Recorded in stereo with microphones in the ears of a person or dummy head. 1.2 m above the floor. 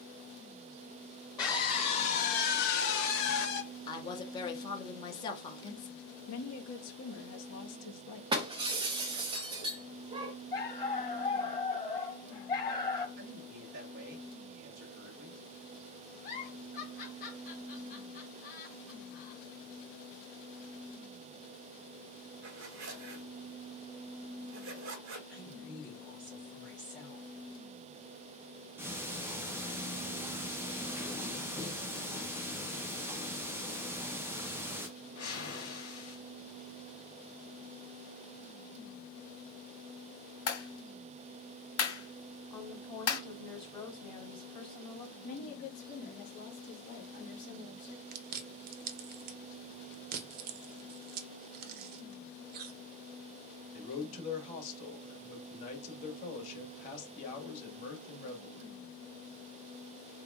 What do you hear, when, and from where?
1.4 s a scream: 25° left (ahead or behind), 1.6 m; by 3.6 s 85° left, 2 m
3.9 s a woman speaking: 30° left (ahead or behind), 1.1 m
6.3 s a woman speaking: 85° left, 1.5 m
8.3 s breaking glass: 30° right (ahead or behind), 0.8 m
10.5 s a dog barking: 25° left (ahead or behind), 1.9 m
13.2 s a man speaking: 65° right (ahead or behind), 1.0 m
16.2 s a giggle: 40° left (ahead or behind), 1.8 m
22.4 s a zipper: 70° right (ahead or behind), 1.2 m
25.3 s a woman speaking: 15° left (ahead or behind), 2.0 m
28.8 s ticking: 15° right (ahead or behind), 0.6 m
35.0 s a whoosh: 75° left (ahead or behind), 2.5 m
40.5 s a clap: 80° left, 2.5 m
42.5 s a woman speaking: 15° left (ahead or behind), 2.5 m
45.2 s a woman speaking: 35° left (ahead or behind), 1.6 m
48.1 s chewing: 50° right (ahead or behind), 0.8 m
53.7 s a man speaking: 55° left (ahead or behind), 1.6 m